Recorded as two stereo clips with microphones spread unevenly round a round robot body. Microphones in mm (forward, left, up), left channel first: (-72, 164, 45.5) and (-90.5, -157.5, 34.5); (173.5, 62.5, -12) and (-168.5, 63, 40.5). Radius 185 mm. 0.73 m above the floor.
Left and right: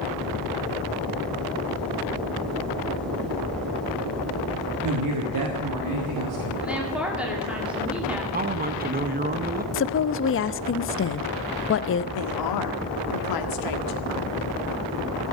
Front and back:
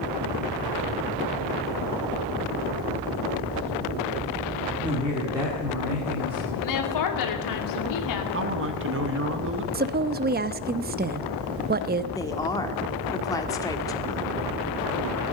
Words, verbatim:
They have far better times than we have. I'd like to know you're on the... Suppose we ask instead, what if... They are, replied Striped Chipmunk.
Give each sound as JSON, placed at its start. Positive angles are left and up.
{"t": 4.8, "sound": "a man speaking", "azimuth_deg": -100, "distance_m": 1.7}
{"t": 6.6, "sound": "a woman speaking", "azimuth_deg": -10, "distance_m": 2.0}
{"t": 8.3, "sound": "a man speaking", "azimuth_deg": -135, "distance_m": 1.1}
{"t": 9.7, "sound": "a woman speaking", "azimuth_deg": 120, "distance_m": 0.7}
{"t": 12.2, "sound": "a woman speaking", "azimuth_deg": 75, "distance_m": 1.8}